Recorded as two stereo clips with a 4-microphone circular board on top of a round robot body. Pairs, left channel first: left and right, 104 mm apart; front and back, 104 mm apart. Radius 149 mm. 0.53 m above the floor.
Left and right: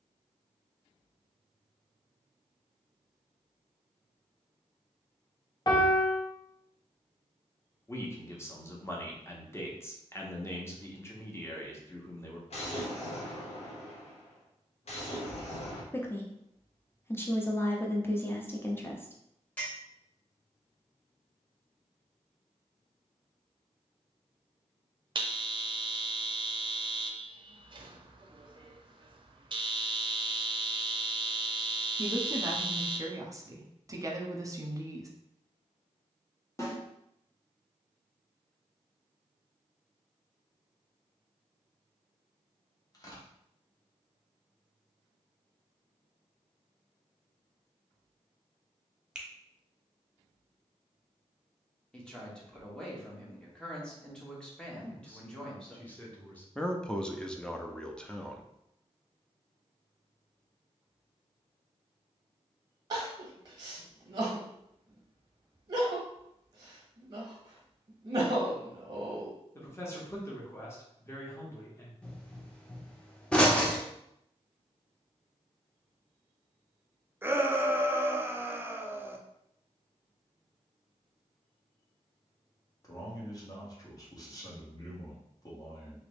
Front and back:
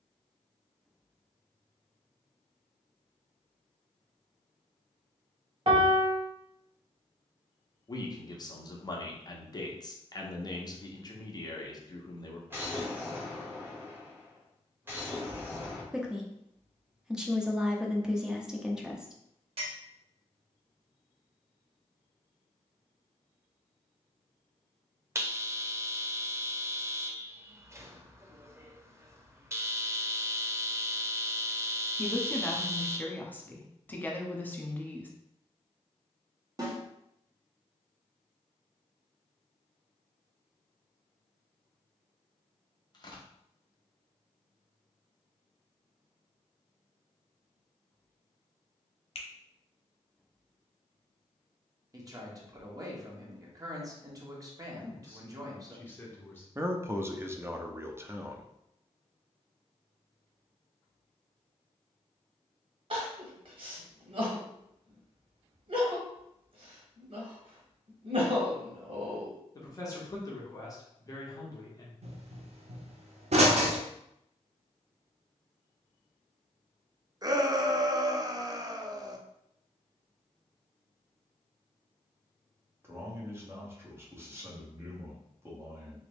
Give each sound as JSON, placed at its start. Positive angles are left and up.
{"t": 5.7, "sound": "a piano", "azimuth_deg": 140, "distance_m": 0.8}
{"t": 7.9, "sound": "a man speaking", "azimuth_deg": 35, "distance_m": 1.0}
{"t": 12.5, "sound": "an explosion", "azimuth_deg": 110, "distance_m": 1.0}
{"t": 15.9, "sound": "a woman speaking", "azimuth_deg": 105, "distance_m": 0.9}
{"t": 19.6, "sound": "a clink", "azimuth_deg": 165, "distance_m": 1.7}
{"t": 25.1, "sound": "a bell", "azimuth_deg": -120, "distance_m": 0.6}
{"t": 32.0, "sound": "a woman speaking", "azimuth_deg": -60, "distance_m": 1.0}
{"t": 36.6, "sound": "a snare drum", "azimuth_deg": 140, "distance_m": 1.7}
{"t": 42.9, "sound": "tearing paper", "azimuth_deg": 40, "distance_m": 1.2}
{"t": 49.1, "sound": "a finger snap", "azimuth_deg": -10, "distance_m": 0.9}
{"t": 51.9, "sound": "a man speaking", "azimuth_deg": 165, "distance_m": 1.4}
{"t": 54.8, "sound": "a man speaking", "azimuth_deg": 40, "distance_m": 1.3}
{"t": 56.5, "sound": "a man speaking", "azimuth_deg": 160, "distance_m": 0.7}
{"t": 62.9, "sound": "crying", "azimuth_deg": -140, "distance_m": 0.9}
{"t": 69.5, "sound": "a man speaking", "azimuth_deg": 35, "distance_m": 1.2}
{"t": 72.0, "sound": "a pop", "azimuth_deg": 170, "distance_m": 0.7}
{"t": 77.2, "sound": "a shout", "azimuth_deg": -150, "distance_m": 0.8}
{"t": 82.8, "sound": "a man speaking", "azimuth_deg": 125, "distance_m": 1.5}